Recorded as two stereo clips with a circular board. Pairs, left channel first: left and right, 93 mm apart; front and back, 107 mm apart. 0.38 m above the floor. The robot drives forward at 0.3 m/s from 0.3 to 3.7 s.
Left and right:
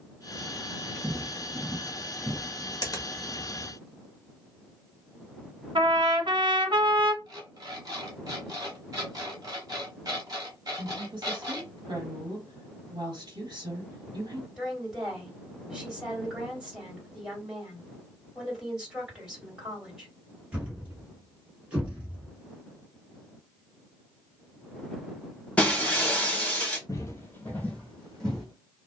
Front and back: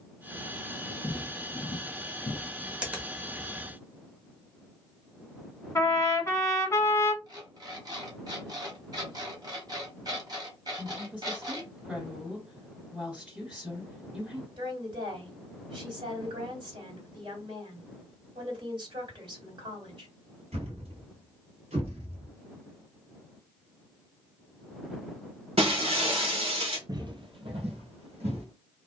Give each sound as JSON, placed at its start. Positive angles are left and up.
{"t": 1.0, "sound": "footsteps", "azimuth_deg": -55, "distance_m": 0.6}
{"t": 2.8, "sound": "a finger snap", "azimuth_deg": 105, "distance_m": 0.9}
{"t": 5.8, "sound": "a trumpet", "azimuth_deg": -60, "distance_m": 0.6}
{"t": 7.3, "sound": "an alarm clock", "azimuth_deg": -135, "distance_m": 1.3}
{"t": 10.8, "sound": "a woman speaking", "azimuth_deg": -100, "distance_m": 1.7}
{"t": 14.6, "sound": "a woman speaking", "azimuth_deg": -175, "distance_m": 2.0}
{"t": 20.5, "sound": "a thud", "azimuth_deg": -165, "distance_m": 1.0}
{"t": 25.6, "sound": "breaking glass", "azimuth_deg": 165, "distance_m": 0.9}
{"t": 26.9, "sound": "footsteps", "azimuth_deg": 135, "distance_m": 0.6}